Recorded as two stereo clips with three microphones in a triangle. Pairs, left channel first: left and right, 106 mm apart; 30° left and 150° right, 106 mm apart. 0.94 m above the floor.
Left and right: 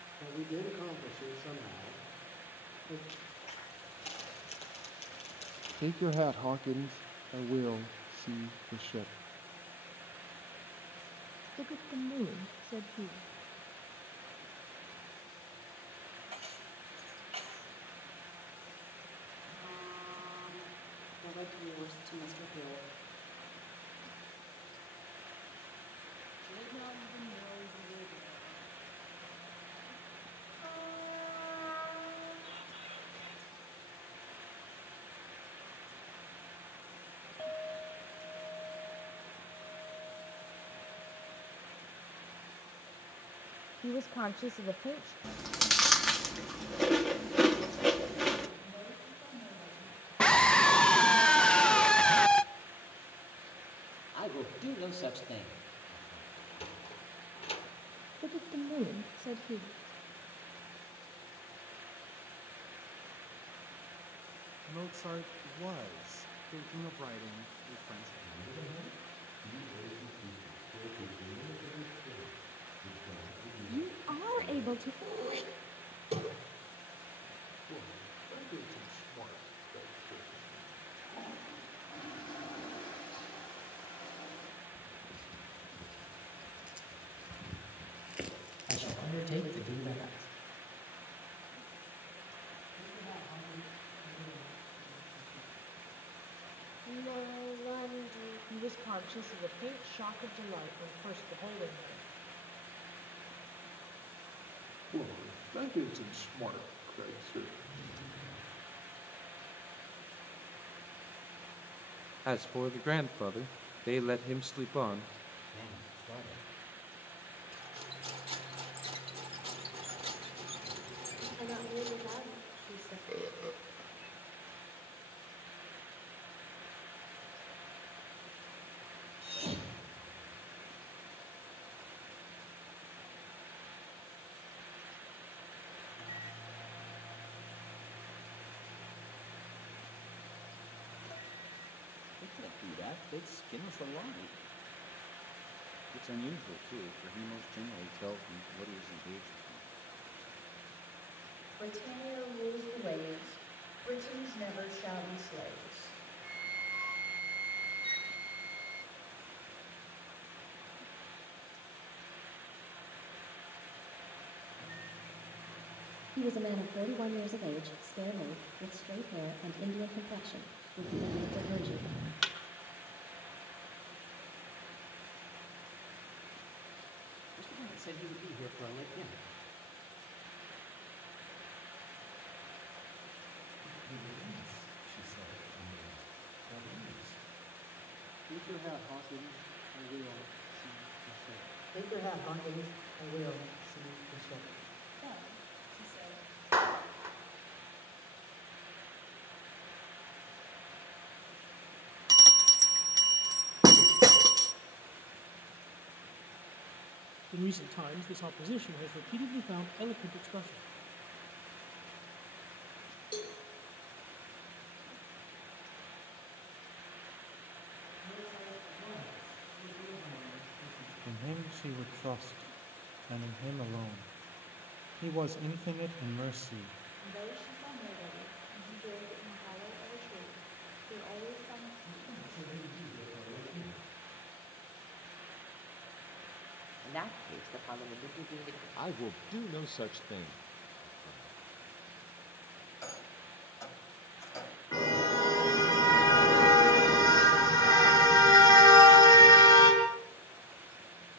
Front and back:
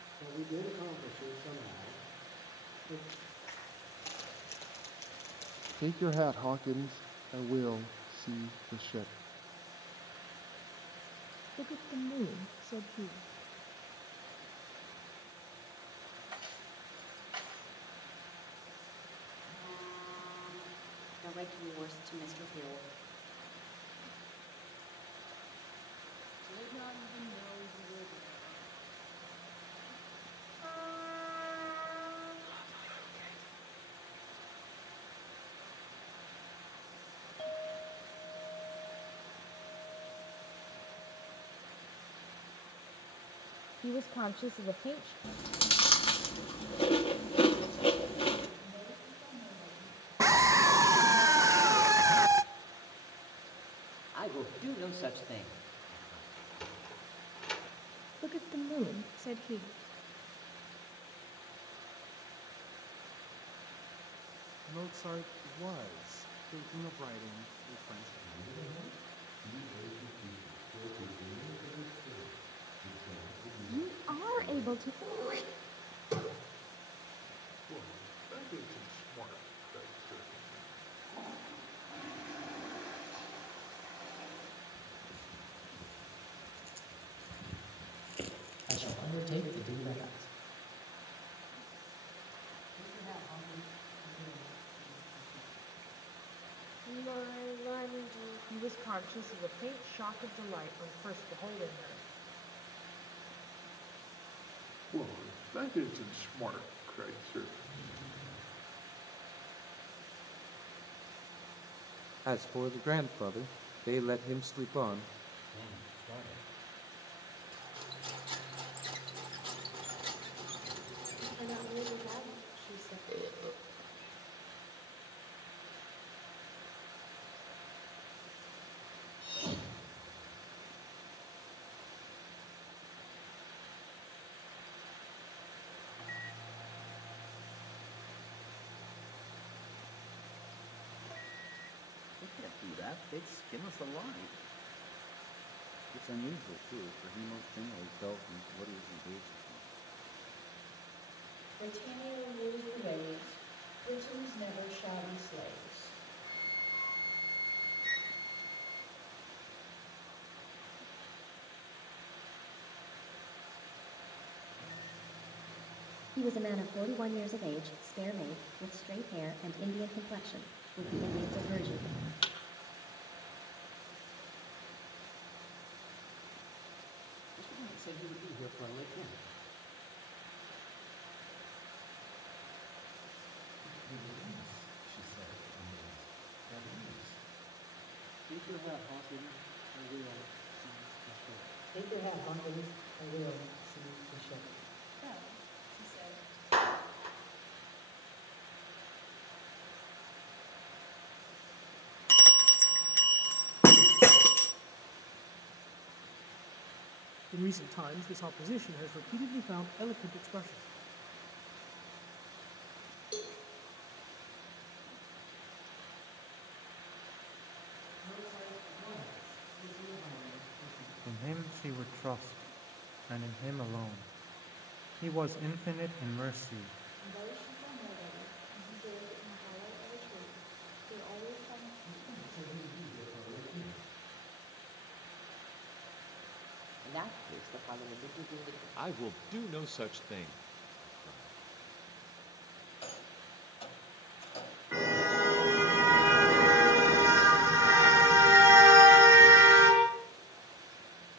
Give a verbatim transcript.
But we did accomplish it somehow. Take your hat, Hawkins. I will see the ship. Look at the moon, said he. I write yours to Mister Hill. Did not even know you were there. He was conscious of a faint. I will do no such thing. Look at the moon, said he. Mozart was thinking of writing a French opera. You are able to. Well, that isn't smart, that's certainly. I shall undertake to do that. He was conscious of a faint shock of delight when first beholding her. Well, that isn't smart, cried Sir. As for the grandfather, they let him sleep on. I got really loud, she said. They can't do that. They'd skin us alive. It's unusual, too, for he most generally tells me what he is engaged upon. Britannia rules the waves. Britons never shall be slaves. He was a man of forty-one years of age, spare-made, with straight hair and Indian complexion, with Indian diversion. Mister Grant said he would be here for a late dinner. Yes, she said, amazed. That is. Take your hat, Hawkins. I will see the ship. Take your hat, Hawkins. I will see the ship. No, she said. In recent times, this opposition has repeatedly found eloquent expression. In him she would trust, and in him alone. He was infinite in mercy. And though she saw nobody, and he hid in the hollow of a tree, there always some... In that case, the father will do... I will do no such thing, I cried.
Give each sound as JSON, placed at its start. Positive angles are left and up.
{"t": 0.2, "sound": "a man speaking", "azimuth_deg": 180, "distance_m": 2.5}
{"t": 3.1, "sound": "a crack", "azimuth_deg": 95, "distance_m": 8.0}
{"t": 5.8, "sound": "a man speaking", "azimuth_deg": -110, "distance_m": 0.5}
{"t": 11.6, "sound": "a woman speaking", "azimuth_deg": -15, "distance_m": 0.8}
{"t": 16.3, "sound": "keys jangling", "azimuth_deg": -105, "distance_m": 3.5}
{"t": 19.5, "sound": "a phone buzzing", "azimuth_deg": -160, "distance_m": 5.0}
{"t": 21.2, "sound": "a woman speaking", "azimuth_deg": 120, "distance_m": 2.5}
{"t": 26.4, "sound": "a woman speaking", "azimuth_deg": 75, "distance_m": 2.0}
{"t": 30.6, "sound": "a trumpet", "azimuth_deg": 135, "distance_m": 4.5}
{"t": 32.4, "sound": "whispering", "azimuth_deg": -100, "distance_m": 3.5}
{"t": 37.4, "sound": "a clink", "azimuth_deg": 45, "distance_m": 1.4}
{"t": 43.8, "sound": "a woman speaking", "azimuth_deg": 40, "distance_m": 0.5}
{"t": 45.2, "sound": "chewing", "azimuth_deg": 0, "distance_m": 1.3}
{"t": 48.6, "sound": "a woman speaking", "azimuth_deg": 170, "distance_m": 5.5}
{"t": 50.2, "sound": "a scream", "azimuth_deg": 170, "distance_m": 0.6}
{"t": 54.1, "sound": "a man speaking", "azimuth_deg": 105, "distance_m": 2.5}
{"t": 56.4, "sound": "a sliding door", "azimuth_deg": 115, "distance_m": 1.9}
{"t": 58.2, "sound": "a woman speaking", "azimuth_deg": -55, "distance_m": 1.2}
{"t": 64.7, "sound": "a man speaking", "azimuth_deg": -130, "distance_m": 1.0}
{"t": 68.2, "sound": "a man speaking", "azimuth_deg": 170, "distance_m": 9.5}
{"t": 73.7, "sound": "a woman speaking", "azimuth_deg": -105, "distance_m": 1.0}
{"t": 75.0, "sound": "throat clearing", "azimuth_deg": -95, "distance_m": 3.5}
{"t": 77.7, "sound": "a man speaking", "azimuth_deg": 110, "distance_m": 3.0}
{"t": 81.0, "sound": "a toilet flushing", "azimuth_deg": 130, "distance_m": 6.0}
{"t": 84.8, "sound": "tearing paper", "azimuth_deg": -170, "distance_m": 3.0}
{"t": 88.7, "sound": "a man speaking", "azimuth_deg": 70, "distance_m": 6.0}
{"t": 92.8, "sound": "a man speaking", "azimuth_deg": 125, "distance_m": 6.0}
{"t": 96.9, "sound": "singing", "azimuth_deg": 85, "distance_m": 1.5}
{"t": 98.5, "sound": "a woman speaking", "azimuth_deg": -85, "distance_m": 1.8}
{"t": 104.9, "sound": "a man speaking", "azimuth_deg": -75, "distance_m": 2.0}
{"t": 107.6, "sound": "a drawer", "azimuth_deg": 50, "distance_m": 5.5}
{"t": 112.3, "sound": "a man speaking", "azimuth_deg": -170, "distance_m": 0.6}
{"t": 115.5, "sound": "a man speaking", "azimuth_deg": 170, "distance_m": 3.5}
{"t": 117.5, "sound": "cutlery clinking", "azimuth_deg": -115, "distance_m": 1.8}
{"t": 121.2, "sound": "a woman speaking", "azimuth_deg": -160, "distance_m": 4.5}
{"t": 123.1, "sound": "a bird", "azimuth_deg": -165, "distance_m": 0.8}
{"t": 129.2, "sound": "a thud", "azimuth_deg": -110, "distance_m": 5.0}
{"t": 135.9, "sound": "a microwave", "azimuth_deg": 110, "distance_m": 1.7}
{"t": 142.2, "sound": "a man speaking", "azimuth_deg": 95, "distance_m": 1.5}
{"t": 145.9, "sound": "a man speaking", "azimuth_deg": -5, "distance_m": 0.7}
{"t": 151.6, "sound": "a woman speaking", "azimuth_deg": 30, "distance_m": 3.5}
{"t": 156.2, "sound": "a flute", "azimuth_deg": -10, "distance_m": 1.3}
{"t": 157.8, "sound": "a violin", "azimuth_deg": 110, "distance_m": 0.7}
{"t": 164.5, "sound": "a microwave", "azimuth_deg": 165, "distance_m": 8.0}
{"t": 166.2, "sound": "a woman speaking", "azimuth_deg": -75, "distance_m": 1.9}
{"t": 170.8, "sound": "footsteps", "azimuth_deg": -115, "distance_m": 1.0}
{"t": 172.2, "sound": "a thud", "azimuth_deg": 0, "distance_m": 1.5}
{"t": 177.4, "sound": "a man speaking", "azimuth_deg": 70, "distance_m": 2.5}
{"t": 183.6, "sound": "a man speaking", "azimuth_deg": -115, "distance_m": 4.0}
{"t": 188.3, "sound": "a man speaking", "azimuth_deg": -145, "distance_m": 2.5}
{"t": 191.7, "sound": "a man speaking", "azimuth_deg": 40, "distance_m": 3.5}
{"t": 195.0, "sound": "a woman speaking", "azimuth_deg": -125, "distance_m": 6.0}
{"t": 196.5, "sound": "a clap", "azimuth_deg": -155, "distance_m": 3.5}
{"t": 202.1, "sound": "a bell", "azimuth_deg": -40, "distance_m": 0.7}
{"t": 207.3, "sound": "a man speaking", "azimuth_deg": -90, "distance_m": 1.1}
{"t": 213.1, "sound": "a cowbell", "azimuth_deg": 130, "distance_m": 3.5}
{"t": 218.0, "sound": "a man speaking", "azimuth_deg": 130, "distance_m": 8.5}
{"t": 221.1, "sound": "a man speaking", "azimuth_deg": -80, "distance_m": 1.1}
{"t": 227.0, "sound": "a woman speaking", "azimuth_deg": -175, "distance_m": 4.0}
{"t": 231.8, "sound": "a man speaking", "azimuth_deg": 150, "distance_m": 7.0}
{"t": 236.8, "sound": "a woman speaking", "azimuth_deg": 165, "distance_m": 1.7}
{"t": 238.8, "sound": "a man speaking", "azimuth_deg": 115, "distance_m": 0.7}
{"t": 242.8, "sound": "a rattle", "azimuth_deg": 30, "distance_m": 1.4}
{"t": 244.7, "sound": "a car horn", "azimuth_deg": 145, "distance_m": 6.0}